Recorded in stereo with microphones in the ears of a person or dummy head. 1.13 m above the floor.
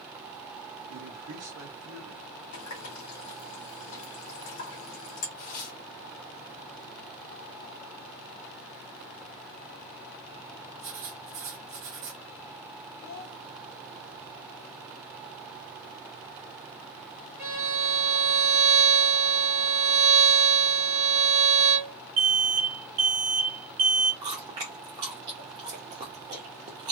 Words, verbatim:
It increased my fury.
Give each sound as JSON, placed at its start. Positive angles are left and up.
{"t": 0.9, "sound": "a man speaking", "side_deg": -65, "distance_m": 1.3}
{"t": 2.5, "sound": "a running tap", "side_deg": 80, "distance_m": 1.6}
{"t": 5.4, "sound": "tearing paper", "side_deg": 55, "distance_m": 1.7}
{"t": 10.8, "sound": "writing", "side_deg": -45, "distance_m": 1.0}
{"t": 13.0, "sound": "a child speaking", "side_deg": 75, "distance_m": 1.0}
{"t": 17.4, "sound": "a violin", "side_deg": -50, "distance_m": 1.5}
{"t": 22.2, "sound": "an alarm", "side_deg": -45, "distance_m": 0.5}
{"t": 24.2, "sound": "chewing", "side_deg": -25, "distance_m": 0.6}